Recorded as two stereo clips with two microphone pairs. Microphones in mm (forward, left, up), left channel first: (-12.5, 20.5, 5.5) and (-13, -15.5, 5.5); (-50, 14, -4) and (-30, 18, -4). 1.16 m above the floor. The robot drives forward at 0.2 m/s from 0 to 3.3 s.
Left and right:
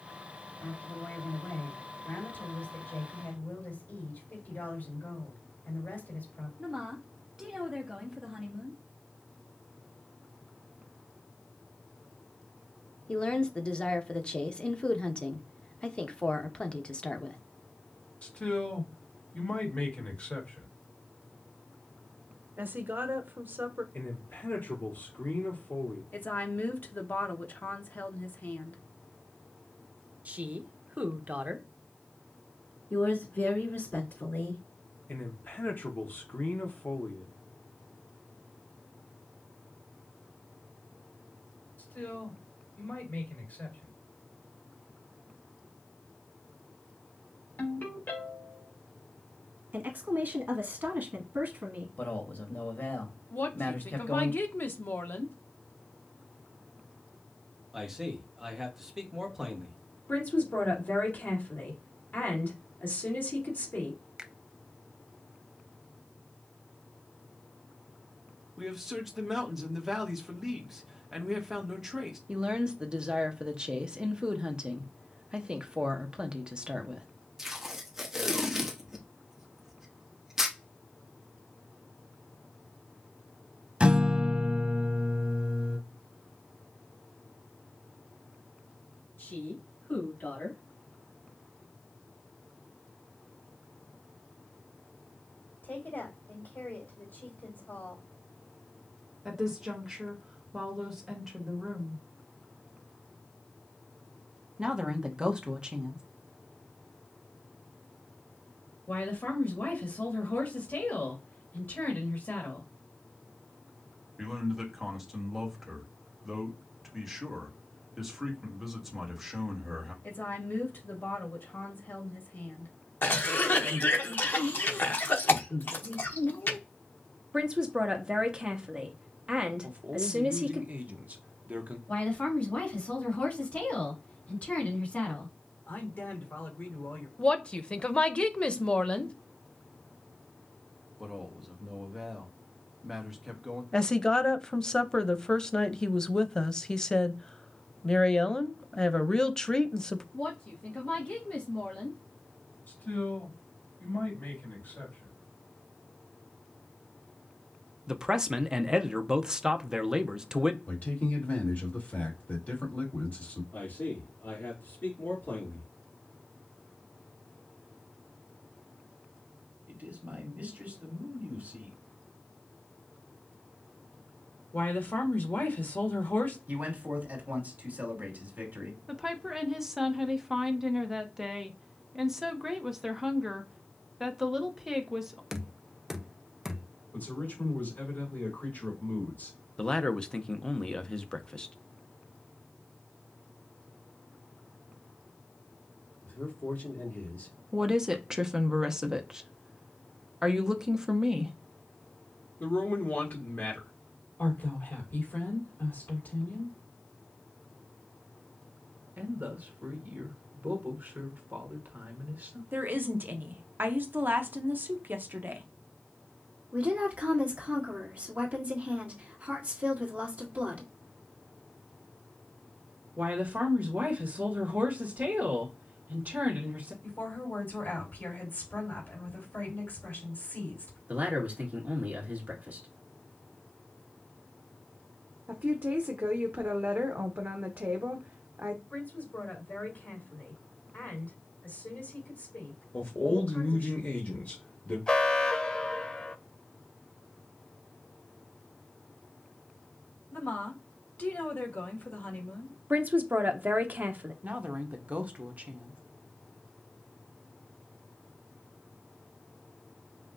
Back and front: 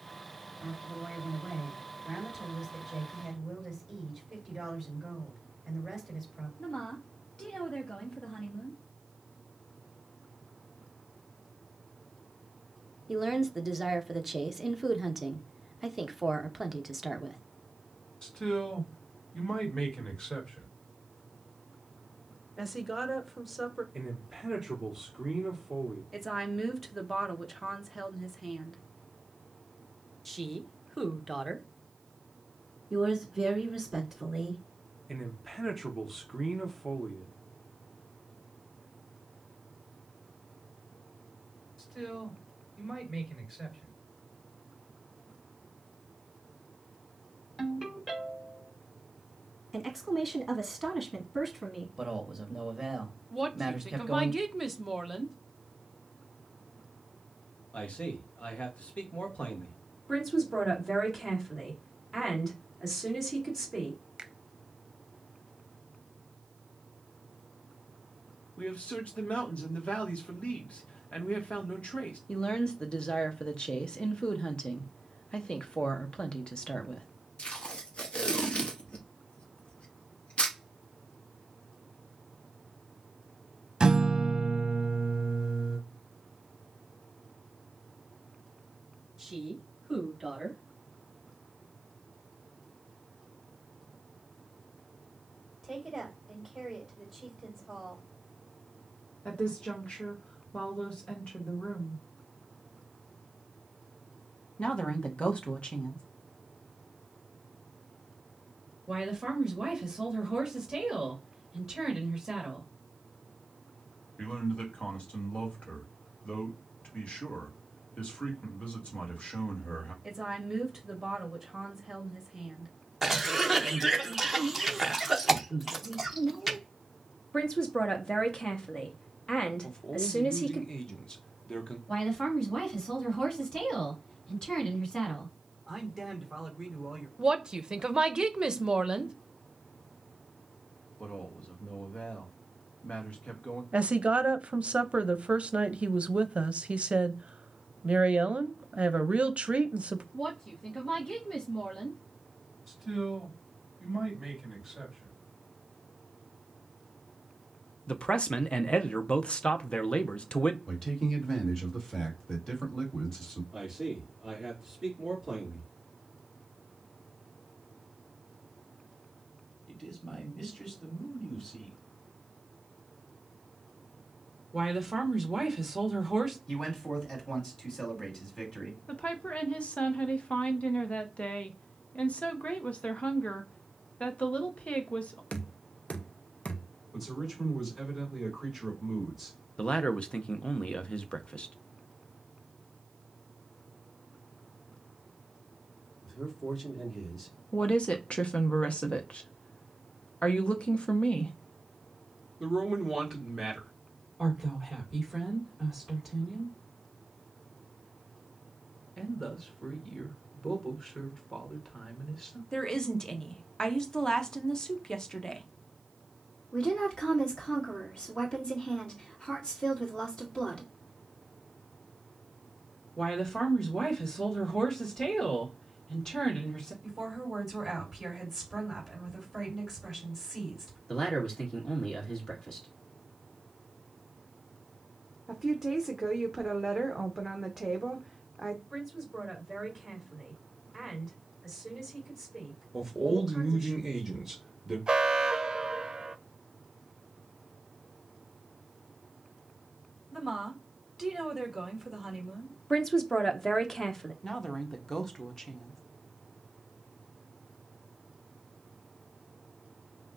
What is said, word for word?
After the lawyer went away, Grandma told us that Jakey had willed us each fifty dollars in gold, and the rest of his property. Mama, do you know where they're going for the honeymoon? He learns the desire for the chase in food hunting. I think four are plenty to start with. Still, you might make an exception. As he got up from supper, an impenetrable screen of foliage. Its eye moved to the bottle which Hans held in his hand. She? Who, daughter? Yours very respectfully. An impenetrable screen of foliage. Still, you might make an exception. An exclamation of astonishment burst from me. But all was of no avail. What do you think of my gig, Miss Moreland? I see. I have to speak more plainly. Prince was brought up very carefully, and, as soon as he could speak... We have searched the mountains and the valleys for leagues, and we have found no trace. He learns the desire for the chase in food hunting. I think four are plenty to start with. She? Who, daughter? Take it up and carry it to the chieftain's hall. At this juncture, Laulos entered the room. Now they're in the ghost watching us. Why, the farmer's wife has sold her horse's tail and turned in her saddle. We learned that Coniston loved her, though, to be sure, his frequent visits might have shown her how... Its eye moved to the bottle which Hans held in his hand. Prince was brought up very carefully, and, as soon as he could... Agents, con Why, the farmer's wife has sold her horse's tail and turned in her saddle. I'm damned if I'll agree to all your... What do you think of my gig, Miss Moreland? But all was of no avail. Matters kept going. As he got up from supper the first night he was with us, he said... Mary Ellen, I have a real treat and surprise. What do you think of my gig, Miss Moreland? Still, you might make an exception. The pressman and editor both stopped their labors to wit... By taking advantage of the fact that different liquids... I see. I have to speak more plainly. It is my mistress the moon, you see. Why, the farmer's wife has sold her horse. He went forth at once to celebrate his victory. The piper and his son had a fine dinner that day, and so great was their hunger that the little pig was... But Sir Richmond was evidently a creature of moods. The latter was thinking only of his breakfast. With her fortune and his... What is it, Trifon Borisovich? Are you looking for me? The Roman wanted matter. Art thou happy, friend? asked D'Artagnan. And thus, for a year, Bobo served Father Time and his son. There isn't any. I used the last in the soup yesterday. We do not come as conquerors, weapons in hand, hearts filled with lust of blood. Why, the farmer's wife has sold her horse's tail and turned in her... Before her words were out, Pierre had sprung up and with a frightened expression seized. The latter was thinking only of his breakfast. A few days ago you put a letter open on the table. I... Prince was brought up very carefully, and, as soon as he could speak... Of all deluding agents, the... Mama, do you know where they're going for the honeymoon? Prince was brought up very carefully. Now there ain't the ghost watching.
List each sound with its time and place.
0.6 s a woman speaking: 100° left, 3.5 m; by 6.5 s 110° left, 3.5 m
6.6 s a woman speaking: 155° right, 0.9 m
13.1 s a woman speaking: 90° left, 0.6 m
18.2 s a man speaking: 140° left, 1.5 m
22.6 s a woman speaking: 80° right, 0.7 m
23.9 s a man speaking: 85° left, 3 m
26.1 s a woman speaking: 110° left, 0.8 m
30.2 s a woman speaking: 90° right, 0.6 m
32.9 s a woman speaking: 85° left, 3 m
35.1 s a man speaking: 110° left, 0.9 m
41.8 s a man speaking: 110° left, 3.5 m
47.6 s a ringtone: 110° left, 2.5 m
49.7 s a woman speaking: 80° right, 1.5 m
52.0 s a man speaking: 80° left, 1.2 m
53.3 s a woman speaking: 105° left, 0.7 m
57.7 s a man speaking: 165° right, 1.1 m
60.1 s a man speaking: 115° left, 2 m
64.2 s a finger snap: 30° right, 0.6 m
68.6 s a man speaking: 170° right, 1.1 m
72.3 s a woman speaking: 140° right, 0.8 m
77.4 s tape being pulled: 165° right, 1.0 m
83.8 s a guitar: 35° right, 0.6 m
89.2 s a woman speaking: 90° left, 2 m
95.6 s a woman speaking: 105° left, 3 m
99.2 s a woman speaking: 165° right, 1.3 m
104.6 s a woman speaking: 150° right, 0.9 m
108.9 s a woman speaking: 90° left, 1.7 m
114.2 s a man speaking: 170° right, 1.3 m
120.0 s a woman speaking: 90° left, 1.8 m
123.0 s a cough: 100° left, 1.0 m
127.3 s a man speaking: 140° right, 1.0 m
129.6 s a man speaking: 120° right, 0.9 m
131.9 s a woman speaking: 135° left, 1.9 m
135.7 s a man speaking: 100° left, 1.5 m
137.2 s a woman speaking: 45° left, 0.6 m
141.0 s a man speaking: 170° right, 1.2 m
143.7 s a woman speaking: 25° left, 0.5 m
150.1 s a woman speaking: 140° left, 1.1 m
152.7 s a man speaking: 95° left, 2.5 m
157.9 s a man speaking: 155° right, 0.5 m
160.7 s a man speaking: 130° left, 1.6 m
163.5 s a man speaking: 80° left, 2.5 m
169.7 s a man speaking: 115° right, 2 m
174.5 s a woman speaking: 100° left, 1.5 m
176.5 s a man speaking: 110° right, 2.0 m
178.9 s a woman speaking: 165° right, 0.8 m
185.3 s knocking: 165° right, 0.6 m
186.9 s a man speaking: 110° left, 3 m
189.6 s a man speaking: 155° left, 0.6 m
196.0 s a man speaking: 115° left, 1.5 m
197.5 s a woman speaking: 160° right, 0.6 m
202.4 s a man speaking: 105° left, 1.5 m
204.2 s a woman speaking: 100° left, 3 m
209.0 s a man speaking: 100° right, 1.2 m
212.5 s a woman speaking: 110° right, 0.7 m
216.5 s a woman speaking: 125° right, 1.8 m
223.0 s a woman speaking: 110° right, 1.4 m
226.8 s a woman speaking: 110° left, 3.5 m
230.9 s a man speaking: 120° right, 1.7 m
235.3 s a woman speaking: 75° right, 0.5 m
238.7 s a man speaking: 110° left, 3 m
242.7 s a man speaking: 85° left, 1.0 m
244.9 s an alarm: 35° left, 0.6 m
250.1 s a woman speaking: 100° left, 1.6 m
252.7 s a man speaking: 105° right, 0.6 m
254.2 s a woman speaking: 105° right, 0.9 m